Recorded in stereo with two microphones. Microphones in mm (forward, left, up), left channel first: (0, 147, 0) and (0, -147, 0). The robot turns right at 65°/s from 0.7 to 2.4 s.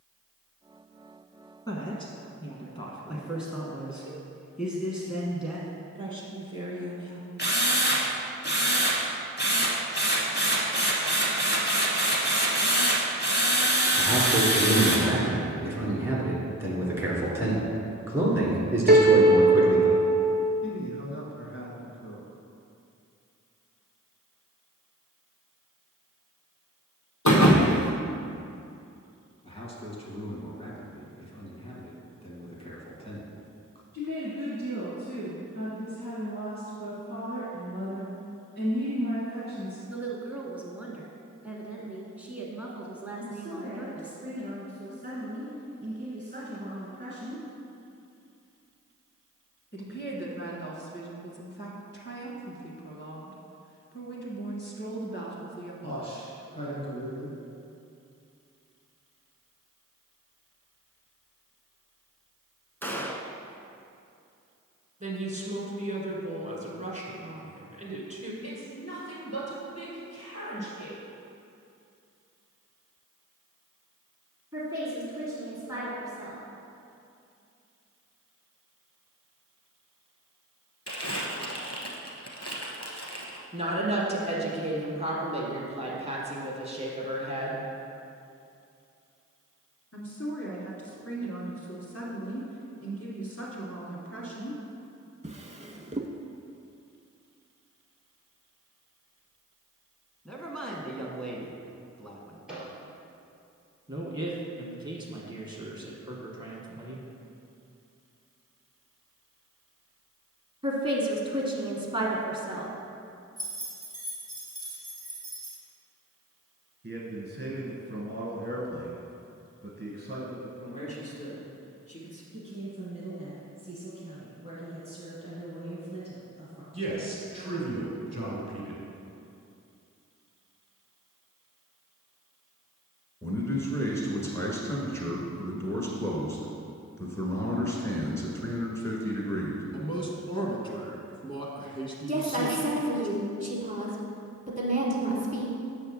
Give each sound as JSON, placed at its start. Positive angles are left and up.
{"t": 1.7, "sound": "a woman speaking", "side_deg": 15, "distance_m": 1.0}
{"t": 3.1, "sound": "a man speaking", "side_deg": -5, "distance_m": 1.0}
{"t": 5.9, "sound": "a woman speaking", "side_deg": -15, "distance_m": 1.7}
{"t": 7.4, "sound": "a drill", "side_deg": 35, "distance_m": 1.5}
{"t": 14.0, "sound": "a man speaking", "side_deg": -10, "distance_m": 1.8}
{"t": 18.9, "sound": "a piano", "side_deg": -35, "distance_m": 0.9}
{"t": 20.6, "sound": "a man speaking", "side_deg": 45, "distance_m": 1.4}
{"t": 27.2, "sound": "a thud", "side_deg": 80, "distance_m": 1.3}
{"t": 29.4, "sound": "a man speaking", "side_deg": 20, "distance_m": 1.6}
{"t": 33.9, "sound": "a woman speaking", "side_deg": 35, "distance_m": 1.9}
{"t": 39.9, "sound": "a woman speaking", "side_deg": -5, "distance_m": 1.1}
{"t": 43.2, "sound": "a woman speaking", "side_deg": -25, "distance_m": 2.0}
{"t": 49.7, "sound": "a woman speaking", "side_deg": 40, "distance_m": 1.4}
{"t": 55.8, "sound": "a man speaking", "side_deg": 20, "distance_m": 1.8}
{"t": 62.8, "sound": "a gunshot", "side_deg": 10, "distance_m": 0.5}
{"t": 65.0, "sound": "a woman speaking", "side_deg": -25, "distance_m": 1.4}
{"t": 68.4, "sound": "a woman speaking", "side_deg": 55, "distance_m": 2.5}
{"t": 74.5, "sound": "a woman speaking", "side_deg": -10, "distance_m": 1.5}
{"t": 80.9, "sound": "crumpling", "side_deg": 60, "distance_m": 1.1}
{"t": 83.5, "sound": "a woman speaking", "side_deg": -20, "distance_m": 1.2}
{"t": 89.9, "sound": "a woman speaking", "side_deg": 50, "distance_m": 1.7}
{"t": 95.2, "sound": "a drawer", "side_deg": -25, "distance_m": 0.6}
{"t": 100.2, "sound": "a man speaking", "side_deg": 5, "distance_m": 1.1}
{"t": 102.5, "sound": "a microwave", "side_deg": 0, "distance_m": 2.5}
{"t": 103.9, "sound": "a man speaking", "side_deg": -15, "distance_m": 1.2}
{"t": 110.6, "sound": "a woman speaking", "side_deg": -15, "distance_m": 1.1}
{"t": 113.4, "sound": "keys jangling", "side_deg": 15, "distance_m": 2.0}
{"t": 116.8, "sound": "a man speaking", "side_deg": -35, "distance_m": 1.4}
{"t": 120.6, "sound": "a man speaking", "side_deg": 25, "distance_m": 1.5}
{"t": 122.3, "sound": "a woman speaking", "side_deg": -20, "distance_m": 2.0}
{"t": 126.7, "sound": "a man speaking", "side_deg": -20, "distance_m": 1.8}
{"t": 133.2, "sound": "a man speaking", "side_deg": 10, "distance_m": 1.3}
{"t": 139.7, "sound": "a man speaking", "side_deg": 15, "distance_m": 1.1}
{"t": 142.1, "sound": "a woman speaking", "side_deg": -25, "distance_m": 1.2}